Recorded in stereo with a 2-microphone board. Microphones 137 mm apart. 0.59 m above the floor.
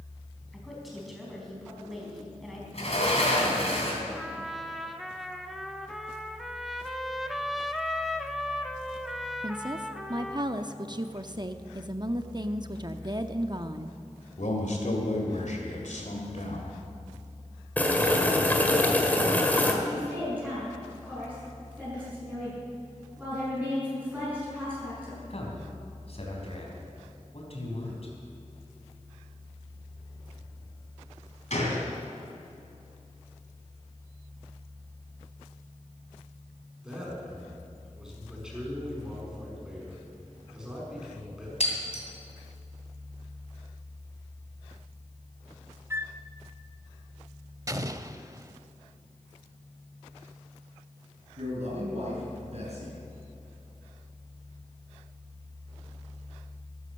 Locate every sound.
0.5 s a woman speaking: centre (ahead or behind), 4.5 m
2.7 s a sliding door: 55° left (ahead or behind), 3.5 m
4.1 s a trumpet: centre (ahead or behind), 0.8 m
9.4 s a woman speaking: 35° right (ahead or behind), 0.6 m
14.4 s a man speaking: 70° left (ahead or behind), 3 m
17.8 s boiling: 15° left (ahead or behind), 1.8 m
19.9 s a woman speaking: 15° right (ahead or behind), 6.5 m
25.3 s a man speaking: 50° left (ahead or behind), 3.5 m
31.5 s a gunshot: 60° left (ahead or behind), 3 m
36.8 s a man speaking: 5° right (ahead or behind), 5.5 m
41.6 s breaking glass: 60° left (ahead or behind), 2.5 m
45.9 s a flute: 20° right (ahead or behind), 0.6 m
47.7 s an explosion: 25° right (ahead or behind), 0.5 m
51.4 s a man speaking: 55° right (ahead or behind), 6 m